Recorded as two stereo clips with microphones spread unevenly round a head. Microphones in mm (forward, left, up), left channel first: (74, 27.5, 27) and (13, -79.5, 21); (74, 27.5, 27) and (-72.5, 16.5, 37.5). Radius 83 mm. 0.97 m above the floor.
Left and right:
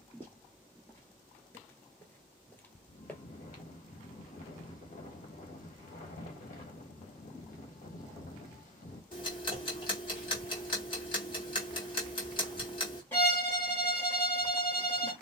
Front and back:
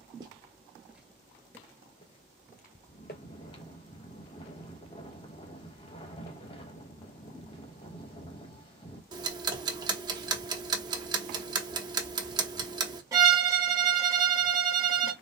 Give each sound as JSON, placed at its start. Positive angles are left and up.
{"t": 0.2, "sound": "footsteps", "azimuth_deg": 130, "distance_m": 1.3}
{"t": 2.9, "sound": "snoring", "azimuth_deg": 50, "distance_m": 1.3}
{"t": 9.1, "sound": "ticking", "azimuth_deg": 125, "distance_m": 0.9}
{"t": 13.1, "sound": "a violin", "azimuth_deg": 130, "distance_m": 0.8}